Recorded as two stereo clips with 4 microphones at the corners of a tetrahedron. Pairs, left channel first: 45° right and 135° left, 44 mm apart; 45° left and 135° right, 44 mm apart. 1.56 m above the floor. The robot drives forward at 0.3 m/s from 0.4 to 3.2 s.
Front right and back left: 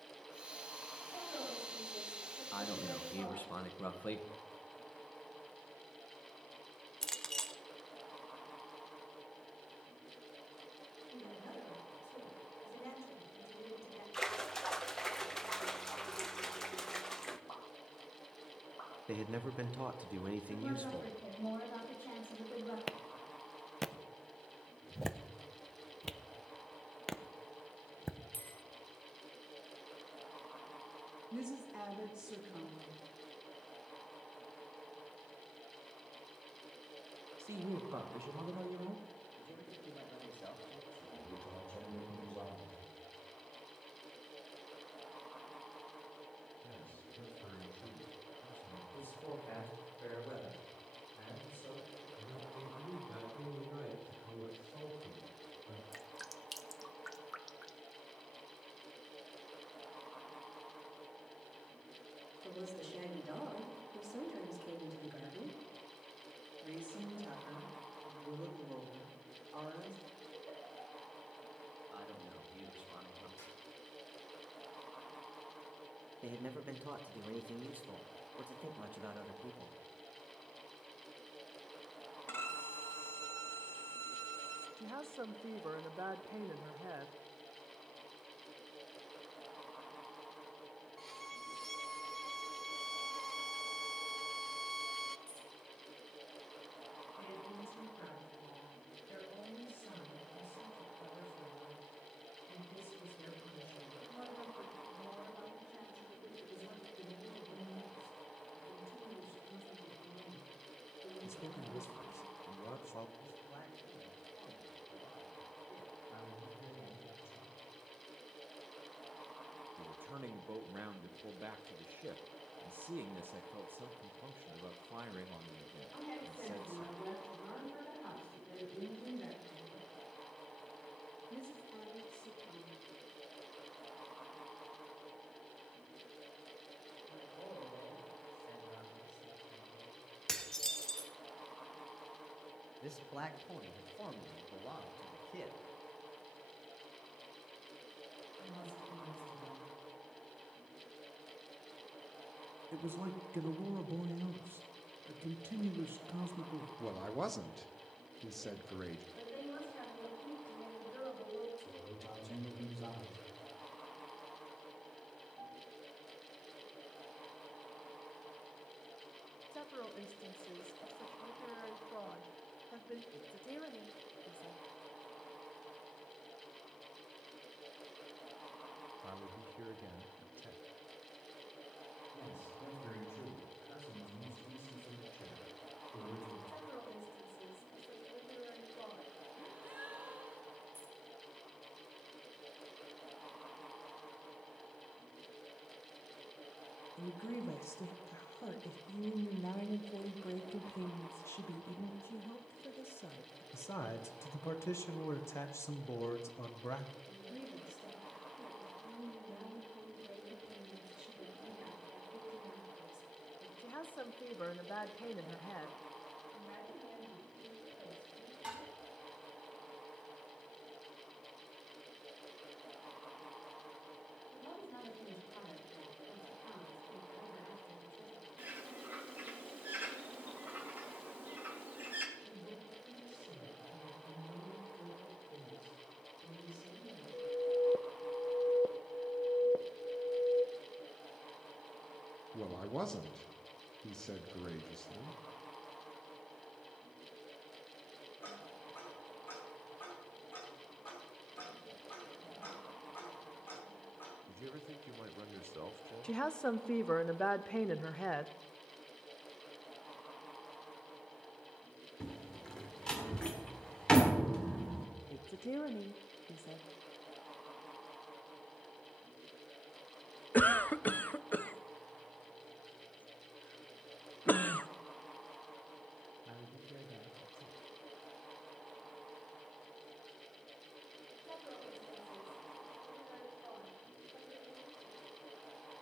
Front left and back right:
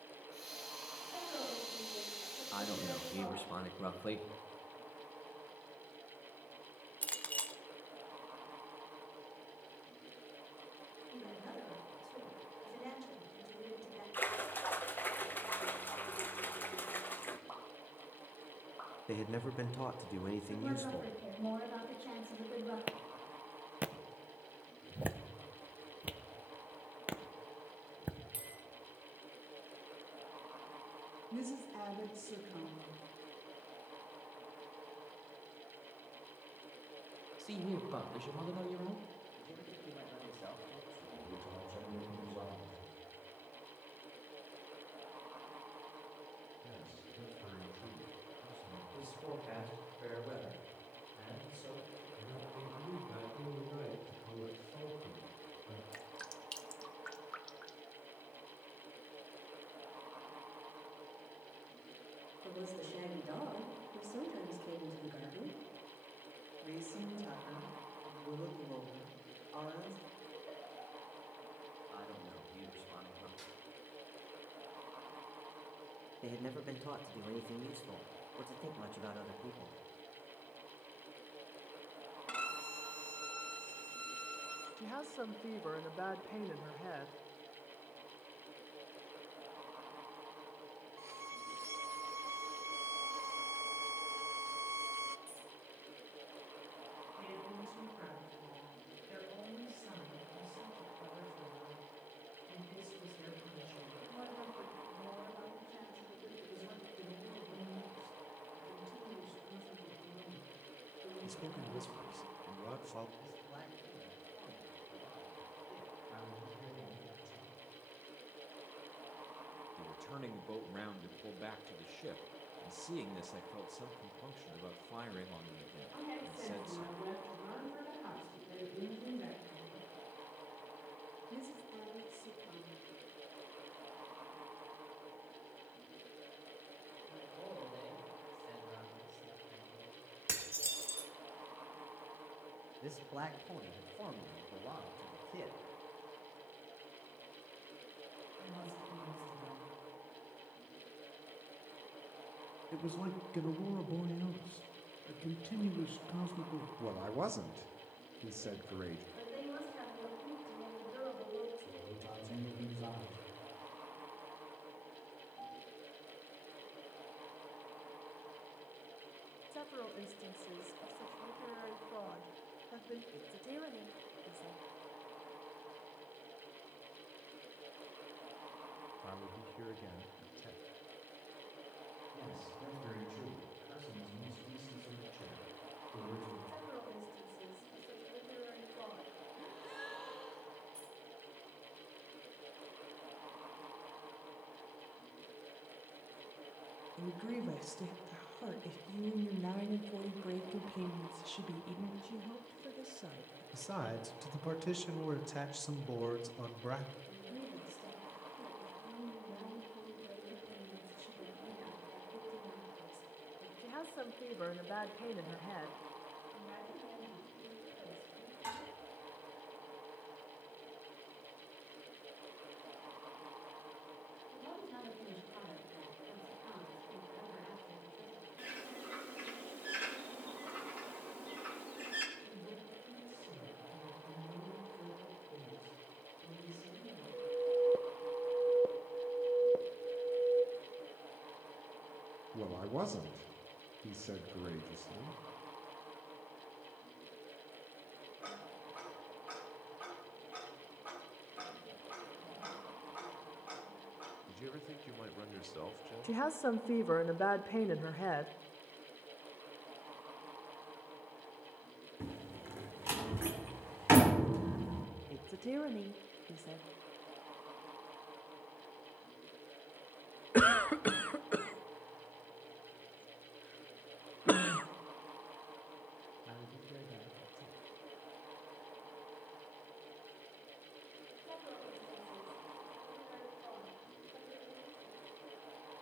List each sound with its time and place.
1.1 s a woman speaking: 75° right, 9 m; by 3.5 s 80° right, 9 m
2.5 s a man speaking: 5° left, 1.3 m
7.0 s a clink: 30° left, 0.6 m
11.1 s a woman speaking: 55° right, 7.5 m
14.1 s a splash: 35° left, 0.8 m
17.5 s a pop: 60° right, 5 m
19.1 s a man speaking: 75° left, 1.0 m
20.5 s a woman speaking: 85° right, 4.5 m
22.9 s a clap: 125° right, 0.6 m
28.3 s a bell: 80° right, 0.6 m
31.3 s a woman speaking: 150° right, 2.5 m
37.4 s a woman speaking: 140° left, 1.6 m
39.4 s a man speaking: 15° right, 2 m
40.9 s a man speaking: 110° right, 8.5 m
46.6 s a man speaking: 100° right, 6 m
48.9 s a man speaking: 85° right, 6.5 m
52.1 s a man speaking: 165° right, 5 m
55.9 s dripping: 45° left, 0.8 m
62.4 s a woman speaking: 145° right, 3.5 m
66.6 s a woman speaking: 170° right, 3.5 m
70.3 s a giggle: 95° right, 5 m
71.9 s a man speaking: 165° right, 2.5 m
73.4 s a snare drum: 60° right, 9.5 m
76.2 s a man speaking: 175° right, 1.4 m
82.3 s a violin: 15° right, 1.3 m
84.8 s a woman speaking: 125° left, 0.6 m
91.0 s a violin: 130° right, 0.6 m
95.3 s keys jangling: 120° right, 6.5 m
97.2 s a woman speaking: 75° right, 7 m
104.0 s a woman speaking: 150° right, 5.5 m
106.4 s a man speaking: 60° right, 4 m
111.2 s a man speaking: 40° right, 1.3 m
113.2 s a man speaking: 50° right, 4.5 m
116.1 s a man speaking: 65° right, 8.5 m
119.8 s a man speaking: 135° left, 0.6 m
125.9 s a woman speaking: 110° right, 6 m
131.3 s a woman speaking: 115° right, 3 m
137.1 s a man speaking: 50° right, 7 m
140.3 s dishes clattering: 125° right, 1.4 m
142.8 s a man speaking: 125° right, 1.4 m
148.4 s a woman speaking: 85° right, 8.5 m
152.7 s a man speaking: 100° left, 1.5 m
156.8 s a man speaking: 130° right, 1.0 m
159.2 s a woman speaking: 105° right, 8.5 m
161.6 s a man speaking: 135° right, 3.5 m
165.4 s a piano: 165° left, 1.3 m
169.5 s a woman speaking: 20° left, 1.0 m
173.1 s a woman speaking: 105° right, 1.0 m
179.0 s a man speaking: 95° left, 0.9 m
182.1 s a man speaking: 60° right, 3.5 m
186.5 s a woman speaking: 60° right, 3.5 m
189.3 s a gasp: 110° left, 1.3 m
190.7 s keys jangling: 110° left, 2.5 m
197.0 s a woman speaking: 45° right, 1.7 m
202.0 s a woman speaking: 65° right, 1.1 m
203.5 s a man speaking: 40° right, 1.3 m
207.1 s a woman speaking: 155° right, 3 m
213.6 s a woman speaking: straight ahead, 1.0 m
216.3 s a woman speaking: 110° right, 8 m
218.4 s dishes clattering: 155° right, 7 m
224.3 s a woman speaking: 80° right, 6.5 m
228.4 s a bird: straight behind, 2.5 m
232.2 s a woman speaking: 160° right, 5.5 m
237.1 s an alarm: 70° right, 0.8 m
242.3 s a man speaking: 120° right, 1.0 m
248.2 s ticking: 80° right, 5.5 m
254.3 s a man speaking: 125° left, 0.7 m
256.0 s a woman speaking: 25° left, 0.6 m
262.0 s a door slam: 115° right, 3 m
265.1 s a woman speaking: 50° right, 0.5 m
270.3 s a cough: straight ahead, 0.5 m
276.2 s a man speaking: 165° left, 1.0 m
281.2 s a woman speaking: 120° right, 6 m